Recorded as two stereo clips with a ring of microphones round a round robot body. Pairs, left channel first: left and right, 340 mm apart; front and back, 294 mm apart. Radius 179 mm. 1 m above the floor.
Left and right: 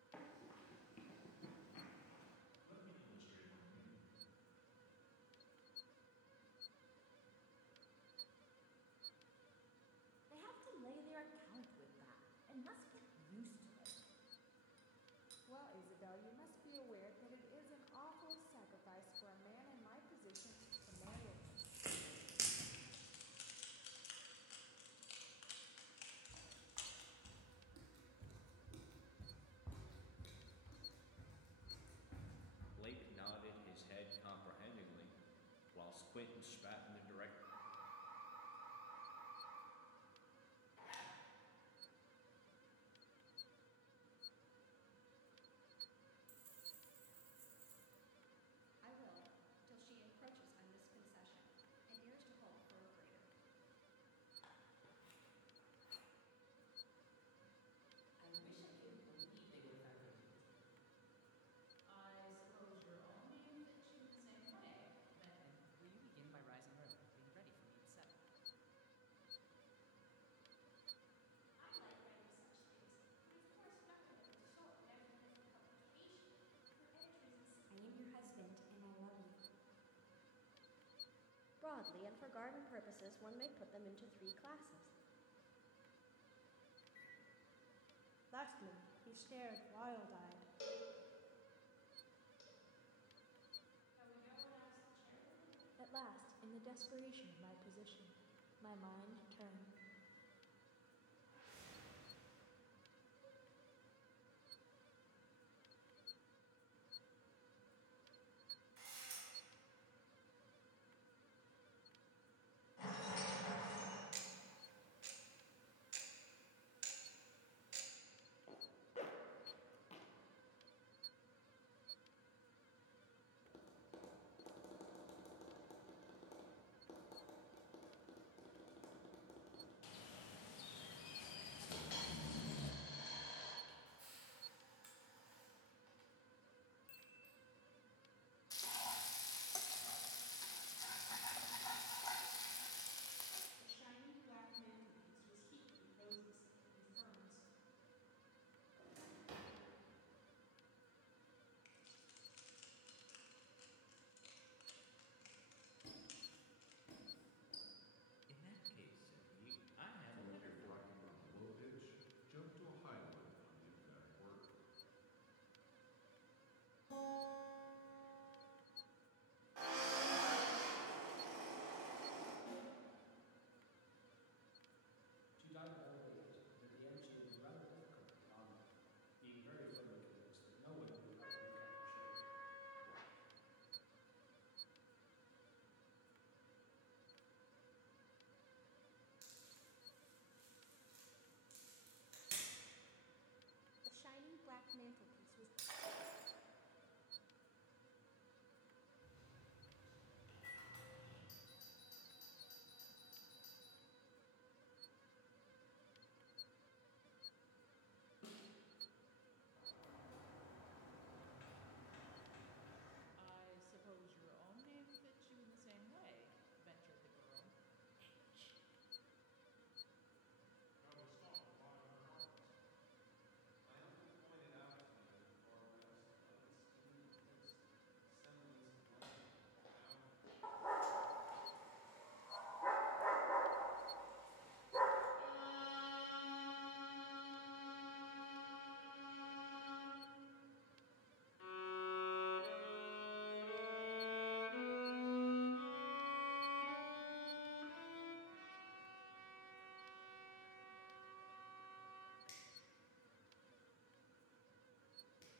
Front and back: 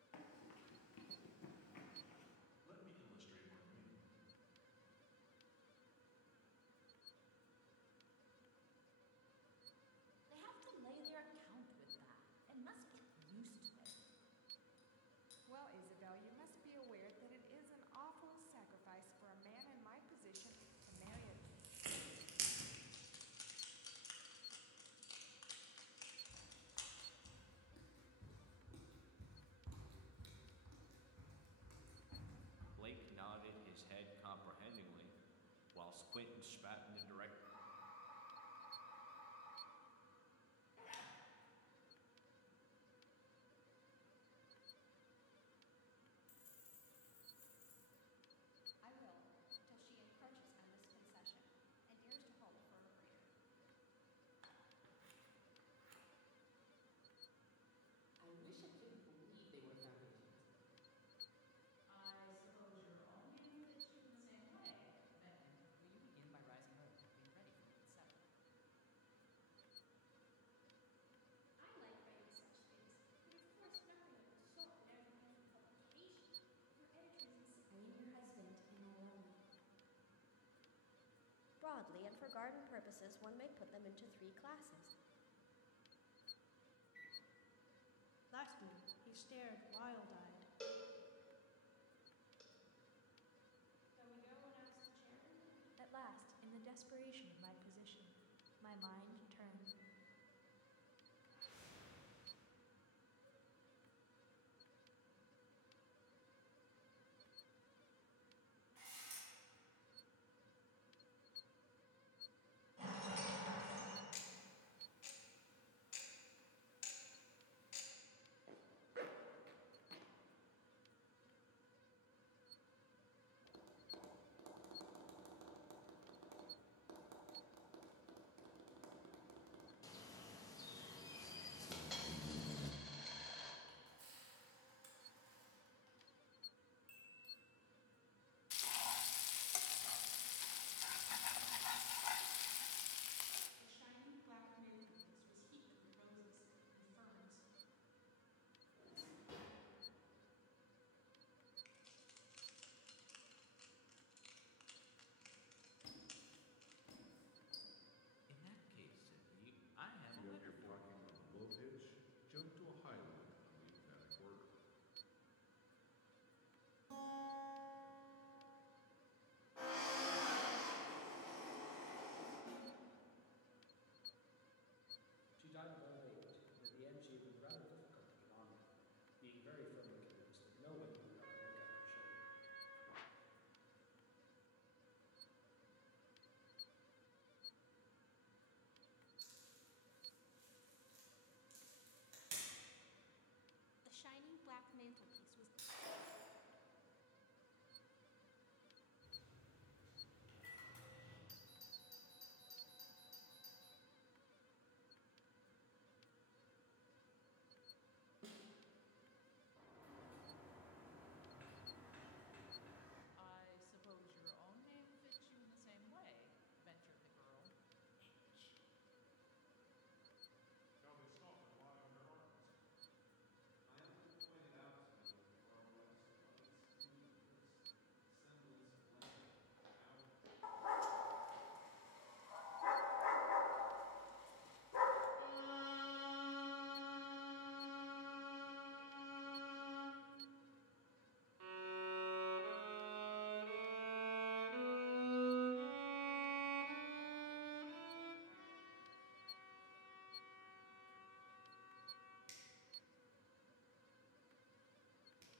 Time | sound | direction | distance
0.1 | running footsteps | 5° left | 1.4 m
2.6 | a man speaking | 90° left | 3 m
10.3 | a woman speaking | 175° right | 0.8 m
13.8 | a clink | 40° right | 0.7 m
15.5 | a woman speaking | 170° left | 0.6 m
20.4 | tearing paper | 170° right | 1.3 m
22.7 | keys jangling | 80° left | 1.1 m
26.3 | footsteps | 55° right | 3 m
32.8 | a man speaking | 150° left | 0.8 m
37.4 | an alarm | 75° right | 2.5 m
40.8 | a zipper | 65° left | 1.3 m
46.3 | keys jangling | 35° right | 1.9 m
48.8 | a woman speaking | 25° right | 1.1 m
54.4 | scissors | 160° left | 0.8 m
58.2 | a man speaking | 105° left | 2 m
61.9 | a woman speaking | 60° right | 3 m
65.4 | a man speaking | 40° right | 0.7 m
71.6 | a woman speaking | 120° left | 2 m
77.7 | a woman speaking | 135° right | 0.8 m
81.6 | a woman speaking | straight ahead | 0.6 m
87.0 | a microwave | 95° left | 0.9 m
88.3 | a woman speaking | 10° right | 0.7 m
90.6 | a cowbell | 85° left | 2 m
94.0 | a woman speaking | 70° left | 2.5 m
95.8 | a woman speaking | 165° right | 0.7 m
99.8 | a microwave | 130° right | 1.5 m
101.3 | a whoosh | 100° right | 3.5 m
103.2 | a cowbell | 50° right | 0.6 m
108.8 | a camera shutter | 145° right | 3.5 m
112.8 | a rattle | 110° left | 2.5 m
114.1 | ticking | 35° right | 0.7 m
118.5 | a zipper | 150° left | 0.9 m
123.5 | tapping | 160° left | 0.9 m
129.8 | a bird | 80° left | 0.8 m
131.7 | a dropped coin | 90° left | 1.9 m
133.7 | a camera shutter | 175° right | 2 m
136.9 | a chime | 85° left | 2 m
138.5 | frying | 10° left | 0.6 m
143.6 | a woman speaking | 160° left | 1.9 m
148.8 | a drawer | 95° right | 2 m
151.7 | keys jangling | 90° left | 1.1 m
155.8 | a squeak | 30° left | 1.8 m
158.3 | a man speaking | 25° left | 1.0 m
160.1 | a man speaking | 45° left | 1.3 m
166.9 | a guitar | 150° left | 2 m
169.6 | a drill | 85° right | 3.5 m
172.4 | a snare drum | 100° left | 3 m
175.4 | a man speaking | 60° left | 1.6 m
181.2 | a trumpet | 175° left | 3 m
182.9 | a whoosh | 10° left | 0.5 m
189.2 | a pop | 155° right | 2.5 m
193.8 | a woman speaking | 10° right | 0.5 m
195.6 | breaking glass | 130° right | 1.4 m
199.0 | a microwave | 60° left | 3.5 m
201.3 | a doorbell | 100° left | 3 m
208.2 | a snare drum | 135° left | 1.4 m
209.6 | a sliding door | 95° left | 1.2 m
213.2 | a woman speaking | 20° right | 0.6 m
218.0 | whispering | 45° right | 0.8 m
220.8 | a man speaking | 80° left | 1.8 m
223.7 | a man speaking | 85° right | 3 m
229.0 | footsteps | 170° left | 1.3 m
230.4 | a dog barking | 5° left | 1.2 m
235.2 | a violin | 80° left | 1.3 m
241.4 | a violin | 145° left | 0.8 m
248.2 | a trumpet | 100° right | 1.5 m
252.3 | a finger snap | 145° left | 2 m